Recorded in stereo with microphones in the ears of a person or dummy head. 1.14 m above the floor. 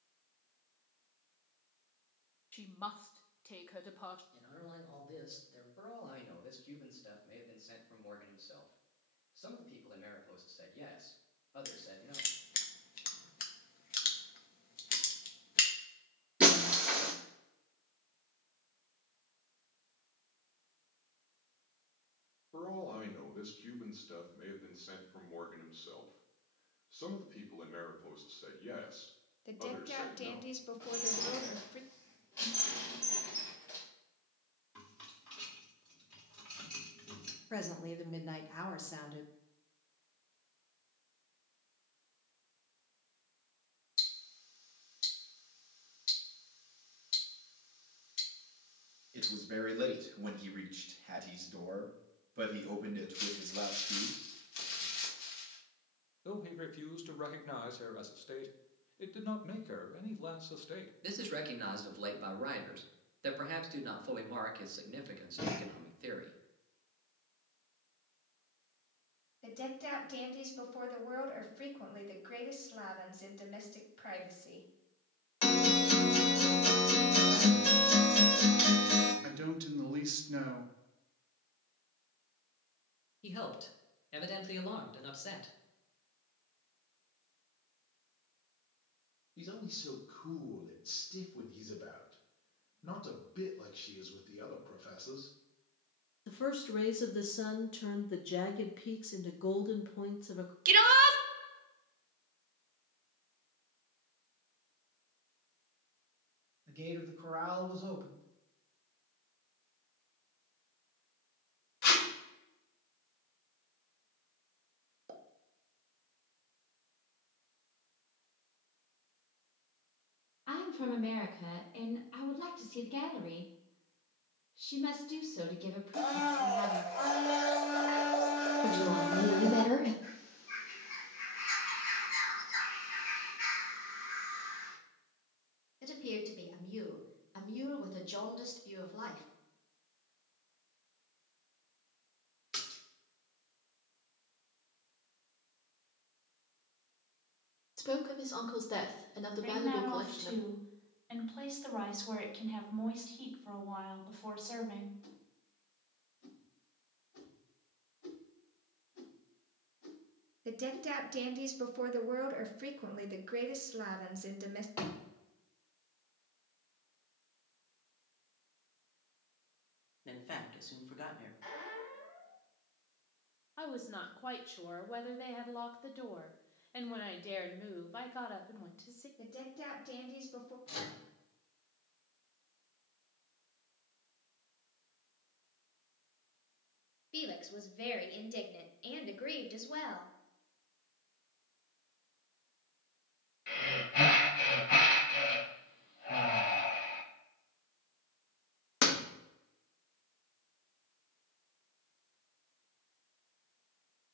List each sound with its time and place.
2.5 s a woman speaking: 10° left (ahead or behind), 0.5 m
4.3 s a man speaking: 50° left (ahead or behind), 2.5 m
5.8 s a man speaking: 60° left (ahead or behind), 1.5 m
11.7 s crushing: 45° left (ahead or behind), 0.7 m
16.4 s breaking glass: 10° right (ahead or behind), 1.5 m
22.5 s a man speaking: 40° left (ahead or behind), 1.1 m
29.4 s a woman speaking: 30° left (ahead or behind), 0.6 m
30.8 s dishes clattering: 20° left (ahead or behind), 1.5 m
34.8 s a rattle: 5° left (ahead or behind), 2 m
37.5 s a woman speaking: 20° left (ahead or behind), 0.9 m
44.0 s ticking: 70° left (ahead or behind), 1.4 m
49.1 s a man speaking: 45° right (ahead or behind), 1.1 m
53.1 s crumpling: 60° left (ahead or behind), 1.8 m
56.2 s a man speaking: 40° left (ahead or behind), 0.9 m
61.0 s a man speaking: 45° right (ahead or behind), 1.0 m
65.4 s a door slam: 40° left (ahead or behind), 2.0 m
69.4 s a woman speaking: 60° left (ahead or behind), 2.5 m
75.4 s a guitar: 30° left (ahead or behind), 1.4 m
79.2 s a man speaking: 70° right (ahead or behind), 0.9 m
83.2 s a man speaking: 45° left (ahead or behind), 1.4 m
89.4 s a man speaking: 30° left (ahead or behind), 1.4 m
96.3 s a woman speaking: 60° left (ahead or behind), 0.5 m
100.7 s a shout: 45° right (ahead or behind), 0.8 m
106.7 s a man speaking: 15° right (ahead or behind), 1.7 m
111.8 s tape being pulled: 60° left (ahead or behind), 1.3 m
115.1 s a pop: 40° right (ahead or behind), 0.8 m
120.5 s a woman speaking: 35° left (ahead or behind), 1.5 m
125.9 s a blender: 60° left (ahead or behind), 2.5 m
128.6 s a woman speaking: 30° left (ahead or behind), 0.7 m
130.0 s a bird: 70° left (ahead or behind), 1.3 m
135.8 s a woman speaking: 55° left (ahead or behind), 1.9 m
142.5 s a splash: centre (ahead or behind), 1.9 m
147.8 s a woman speaking: 20° left (ahead or behind), 1.1 m
149.4 s a woman speaking: 5° left (ahead or behind), 2.5 m
155.0 s a whoosh: 65° left (ahead or behind), 1.9 m
160.4 s a woman speaking: 45° right (ahead or behind), 0.5 m
164.8 s a thud: 15° left (ahead or behind), 2 m
170.1 s a man speaking: 45° left (ahead or behind), 1.0 m
171.4 s a squeak: 50° left (ahead or behind), 1.7 m
173.6 s a woman speaking: 15° left (ahead or behind), 0.7 m
179.2 s a woman speaking: 25° left (ahead or behind), 0.9 m
180.7 s a microwave: 35° left (ahead or behind), 2.0 m
187.1 s a woman speaking: 45° left (ahead or behind), 1.0 m
193.5 s breathing: 45° left (ahead or behind), 1.7 m
198.8 s a door slam: 60° left (ahead or behind), 1.1 m